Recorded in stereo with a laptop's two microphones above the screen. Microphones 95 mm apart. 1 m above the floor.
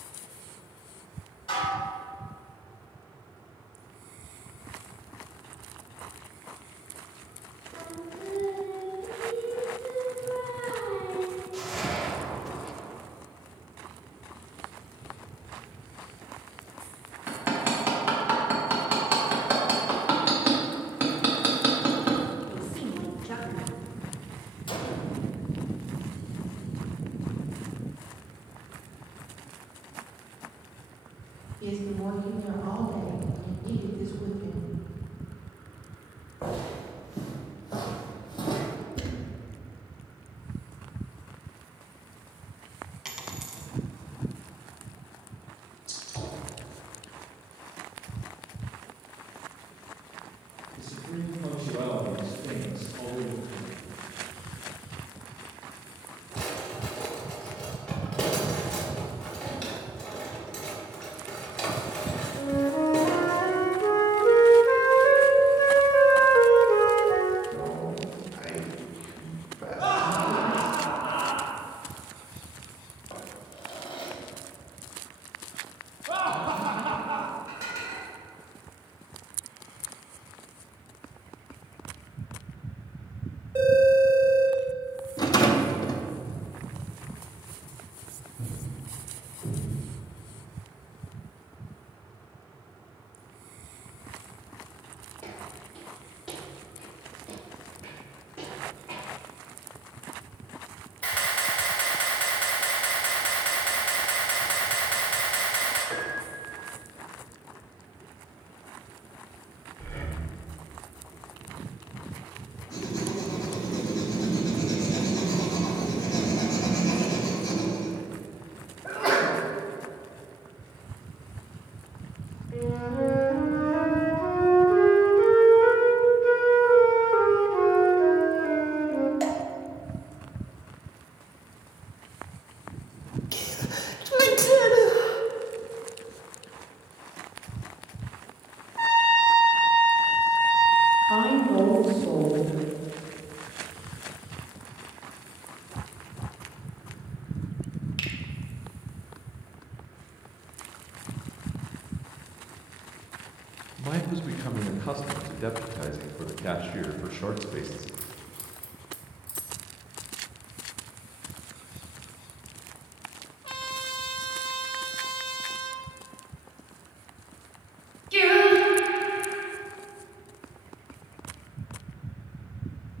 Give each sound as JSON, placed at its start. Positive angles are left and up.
{"t": 1.5, "sound": "dishes clattering", "side_deg": 60, "distance_m": 2.5}
{"t": 7.7, "sound": "singing", "side_deg": -10, "distance_m": 2.5}
{"t": 11.5, "sound": "a whoosh", "side_deg": 0, "distance_m": 0.6}
{"t": 17.3, "sound": "hammering", "side_deg": -20, "distance_m": 1.5}
{"t": 22.5, "sound": "a woman speaking", "side_deg": 5, "distance_m": 1.0}
{"t": 24.7, "sound": "a gunshot", "side_deg": 60, "distance_m": 0.8}
{"t": 31.6, "sound": "a woman speaking", "side_deg": -30, "distance_m": 2.5}
{"t": 36.4, "sound": "footsteps", "side_deg": 25, "distance_m": 2.5}
{"t": 39.0, "sound": "a thud", "side_deg": -60, "distance_m": 0.8}
{"t": 43.0, "sound": "a dropped coin", "side_deg": -5, "distance_m": 1.0}
{"t": 45.9, "sound": "a gunshot", "side_deg": 35, "distance_m": 2.0}
{"t": 50.8, "sound": "a man speaking", "side_deg": -45, "distance_m": 1.3}
{"t": 56.3, "sound": "a drawer", "side_deg": 10, "distance_m": 2.0}
{"t": 62.4, "sound": "a flute", "side_deg": 35, "distance_m": 0.7}
{"t": 67.5, "sound": "a man speaking", "side_deg": -5, "distance_m": 1.4}
{"t": 69.8, "sound": "laughter", "side_deg": 50, "distance_m": 2.5}
{"t": 73.1, "sound": "a drawer", "side_deg": 65, "distance_m": 1.5}
{"t": 76.1, "sound": "laughter", "side_deg": -60, "distance_m": 0.8}
{"t": 77.5, "sound": "dishes clattering", "side_deg": -35, "distance_m": 2.5}
{"t": 83.5, "sound": "a phone ringing", "side_deg": -20, "distance_m": 2.5}
{"t": 85.2, "sound": "a rattle", "side_deg": 45, "distance_m": 0.5}
{"t": 88.4, "sound": "a thud", "side_deg": 35, "distance_m": 1.1}
{"t": 95.2, "sound": "footsteps", "side_deg": 20, "distance_m": 2.0}
{"t": 101.0, "sound": "a camera shutter", "side_deg": 15, "distance_m": 2.0}
{"t": 105.9, "sound": "a piano", "side_deg": -5, "distance_m": 1.3}
{"t": 109.8, "sound": "breathing", "side_deg": 25, "distance_m": 0.8}
{"t": 112.7, "sound": "writing", "side_deg": 45, "distance_m": 1.7}
{"t": 118.8, "sound": "a sneeze", "side_deg": 0, "distance_m": 2.0}
{"t": 122.5, "sound": "a flute", "side_deg": 10, "distance_m": 0.9}
{"t": 129.2, "sound": "dripping", "side_deg": 0, "distance_m": 0.8}
{"t": 133.3, "sound": "a sneeze", "side_deg": 40, "distance_m": 0.6}
{"t": 138.8, "sound": "a trumpet", "side_deg": 30, "distance_m": 1.2}
{"t": 141.0, "sound": "a woman speaking", "side_deg": -10, "distance_m": 1.3}
{"t": 148.0, "sound": "a finger snap", "side_deg": 50, "distance_m": 0.7}
{"t": 153.8, "sound": "a man speaking", "side_deg": 10, "distance_m": 0.5}
{"t": 158.0, "sound": "keys jangling", "side_deg": 75, "distance_m": 1.1}
{"t": 163.4, "sound": "a trumpet", "side_deg": 70, "distance_m": 0.6}
{"t": 168.1, "sound": "singing", "side_deg": -5, "distance_m": 2.5}